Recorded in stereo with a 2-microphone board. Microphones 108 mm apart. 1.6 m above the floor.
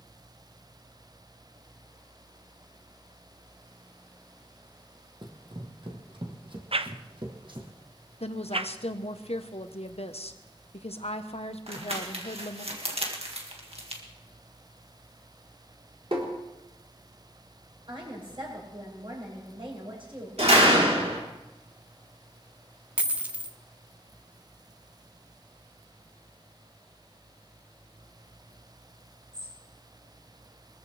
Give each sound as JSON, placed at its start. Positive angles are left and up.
{"t": 5.2, "sound": "running footsteps", "side_deg": -45, "distance_m": 2.5}
{"t": 6.7, "sound": "a whoosh", "side_deg": -60, "distance_m": 0.5}
{"t": 8.2, "sound": "a woman speaking", "side_deg": 70, "distance_m": 1.1}
{"t": 11.7, "sound": "crumpling", "side_deg": -65, "distance_m": 2.0}
{"t": 16.1, "sound": "tapping", "side_deg": -60, "distance_m": 4.0}
{"t": 17.9, "sound": "a woman speaking", "side_deg": -55, "distance_m": 7.5}
{"t": 20.4, "sound": "a door slam", "side_deg": -75, "distance_m": 4.0}
{"t": 23.0, "sound": "a dropped coin", "side_deg": -15, "distance_m": 1.0}
{"t": 29.3, "sound": "a bird", "side_deg": -75, "distance_m": 3.5}